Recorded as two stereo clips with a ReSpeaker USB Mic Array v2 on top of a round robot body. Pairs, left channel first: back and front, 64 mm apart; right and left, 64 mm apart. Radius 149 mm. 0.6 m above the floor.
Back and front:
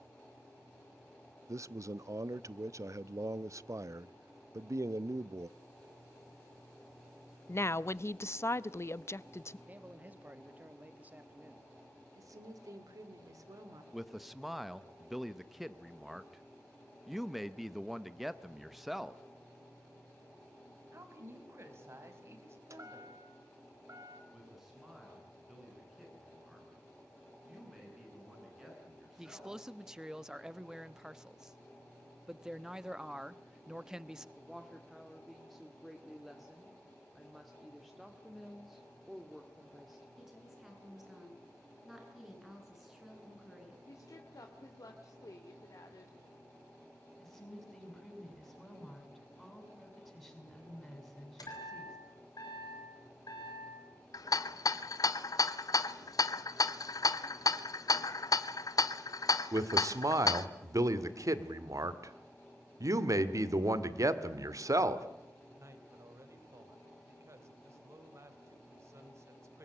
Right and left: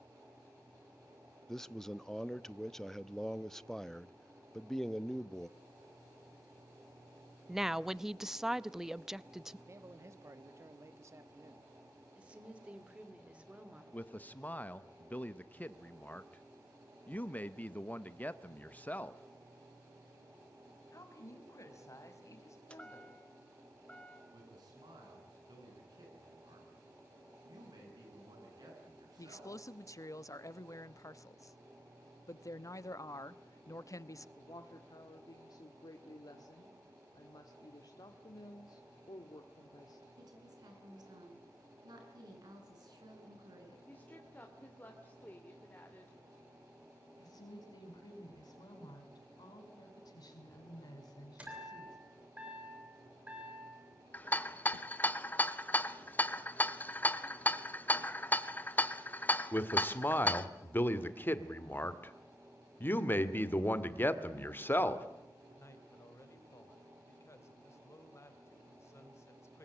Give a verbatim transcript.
This was an honor to which I had long aspired, but being a new boy. Now, when he decidedly objected to Mabel and his party returned late this afternoon. As soon as they improved it as well, Mark. With a smile, Billy the Kid remarked, "You may be the one to get them yourself." How can you criticize Edie's brother? With a smile, Billy the Kid remarked, "You may be the one to get them yourself." The explosive materials are everywhere in parcels, but there neither are, nor can be... Water power being so greatly lessened, I must either stop the mills or work them by sea. He took his hat from his arm, not heeding Alice's shrill inquiry. He stripped up his left sleeve and added, "As soon as the improvement is well armed, all the repetition of the medicine should cease." With a smile, Billy the Kid remarked, "You may be the one to get them yourself."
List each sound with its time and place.
1.5 s a man speaking: 5° right, 0.8 m
7.5 s a woman speaking: 170° left, 0.8 m
9.7 s a man speaking: 60° left, 1.6 m
12.2 s a woman speaking: 20° left, 2.5 m
13.9 s a man speaking: 85° right, 1.3 m
20.9 s a woman speaking: 50° right, 4 m
22.7 s a chime: 20° right, 2 m
24.3 s a man speaking: 85° left, 9.5 m
29.2 s a man speaking: 80° right, 1.1 m
34.4 s a woman speaking: 90° right, 1.7 m
40.2 s a woman speaking: 85° left, 7 m
43.9 s a woman speaking: 155° right, 2.5 m
47.2 s a woman speaking: 100° right, 6 m
51.4 s a chime: 160° left, 7.5 m
54.1 s a rattle: 155° right, 0.9 m
59.5 s a man speaking: 30° right, 1.8 m
65.6 s a man speaking: 45° right, 3.5 m